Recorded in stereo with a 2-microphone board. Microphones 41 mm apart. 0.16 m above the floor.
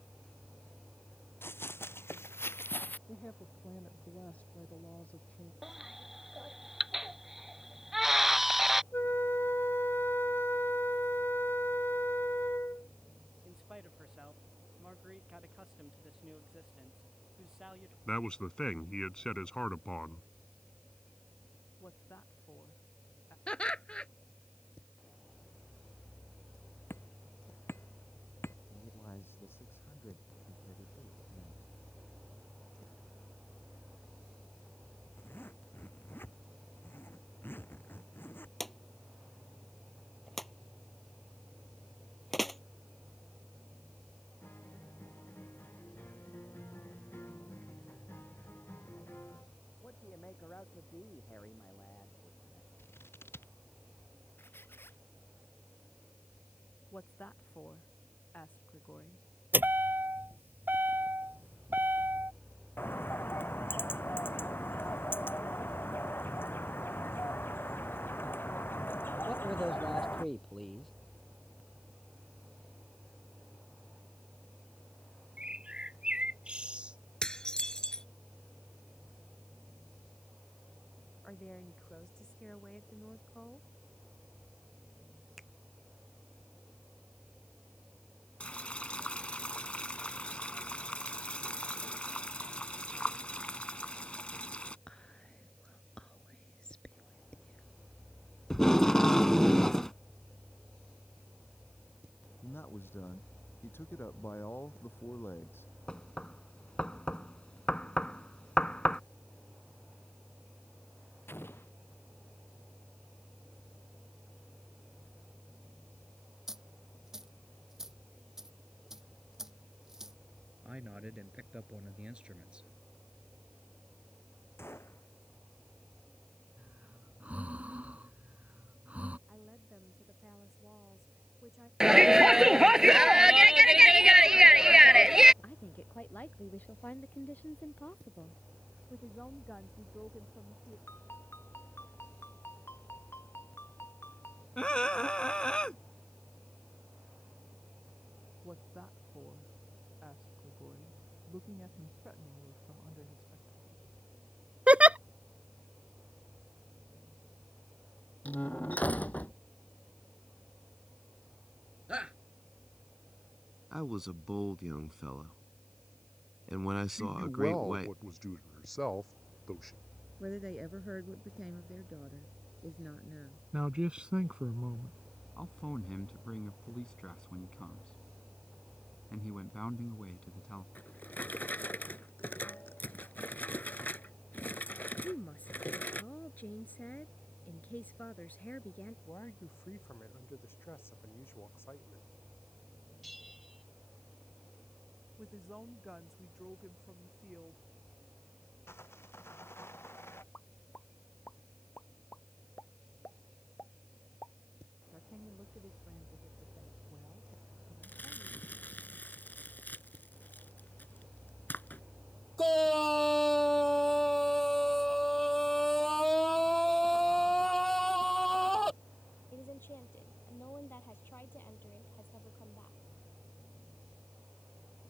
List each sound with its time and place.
1.4 s running footsteps: 70° left (ahead or behind); by 3.0 s 45° left (ahead or behind)
3.1 s a woman speaking: 35° left (ahead or behind)
5.6 s a baby crying: 5° right (ahead or behind)
8.9 s a flute: 60° left (ahead or behind)
13.4 s a man speaking: 10° right (ahead or behind)
18.1 s a man speaking: 20° left (ahead or behind)
21.8 s a woman speaking: 85° left
23.5 s laughter: 25° left (ahead or behind)
26.9 s hammering: 75° left (ahead or behind)
28.7 s a man speaking: 70° left (ahead or behind)
35.2 s a zipper: 60° left (ahead or behind)
38.6 s a drawer: centre (ahead or behind)
44.4 s a guitar: 60° left (ahead or behind)
49.8 s a man speaking: 45° left (ahead or behind)
52.8 s scissors: 80° left
54.4 s a squeak: 65° left (ahead or behind)
56.9 s a woman speaking: 45° left (ahead or behind)
59.5 s a chime: 55° right (ahead or behind)
62.8 s a bird: 60° left (ahead or behind)
69.2 s a man speaking: 5° left (ahead or behind)
75.4 s a bird: 25° right (ahead or behind)
77.2 s dishes clattering: 20° left (ahead or behind)
81.2 s a woman speaking: 15° left (ahead or behind)
85.4 s a finger snap: centre (ahead or behind)
88.4 s boiling: 30° left (ahead or behind)
94.9 s whispering: 20° left (ahead or behind)
98.5 s tape being pulled: 10° left (ahead or behind)
102.4 s a man speaking: 65° left (ahead or behind)
105.9 s knocking: 25° left (ahead or behind)
111.3 s an explosion: 70° left (ahead or behind)
116.5 s a dropped coin: 10° right (ahead or behind)
120.6 s a man speaking: 25° right (ahead or behind)
124.6 s a gunshot: 80° left
126.6 s breathing: 40° right (ahead or behind)
129.3 s a woman speaking: 5° right (ahead or behind)
131.8 s a shout: 15° right (ahead or behind)
135.4 s a woman speaking: 40° left (ahead or behind)
138.9 s a woman speaking: 15° left (ahead or behind)
140.9 s a ringtone: 85° left
144.6 s a scream: 25° left (ahead or behind)
148.4 s a woman speaking: 10° right (ahead or behind)
154.7 s a giggle: 35° right (ahead or behind)
158.2 s a door slam: 40° left (ahead or behind)
161.9 s a shout: 25° right (ahead or behind)
163.7 s a man speaking: 10° right (ahead or behind)
166.9 s a man speaking: centre (ahead or behind)
170.2 s a woman speaking: 10° right (ahead or behind)
173.5 s a man speaking: 25° right (ahead or behind)
175.4 s a man speaking: 20° left (ahead or behind)
180.8 s a drawer: 45° left (ahead or behind)
185.0 s a woman speaking: 45° left (ahead or behind)
189.1 s a man speaking: 70° left (ahead or behind)
193.0 s a bell: centre (ahead or behind)
195.2 s a woman speaking: 5° right (ahead or behind)
198.7 s sawing: 85° left
200.3 s a pop: 50° left (ahead or behind)
204.9 s a woman speaking: 5° right (ahead or behind)
207.8 s crumpling: 45° left (ahead or behind)
212.4 s a shout: 5° left (ahead or behind)
219.3 s a woman speaking: 60° left (ahead or behind)